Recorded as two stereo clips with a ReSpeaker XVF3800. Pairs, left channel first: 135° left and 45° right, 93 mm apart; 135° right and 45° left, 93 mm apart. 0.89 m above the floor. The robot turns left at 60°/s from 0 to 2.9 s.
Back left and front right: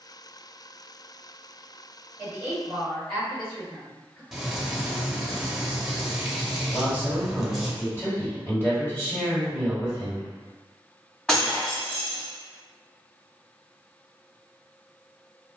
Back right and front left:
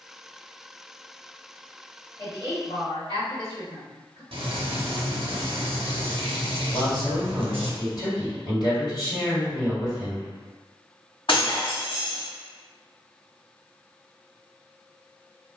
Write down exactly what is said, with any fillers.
In the eighth bar after this return. While so admonished, Big Tookie endeavored to share her meal with him.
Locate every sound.
2.2 s a woman speaking: 100° right, 1.7 m; by 4.2 s 145° right, 1.7 m
4.3 s frying: 40° left, 0.6 m
6.7 s a man speaking: 155° right, 2.0 m
11.3 s breaking glass: 145° right, 1.8 m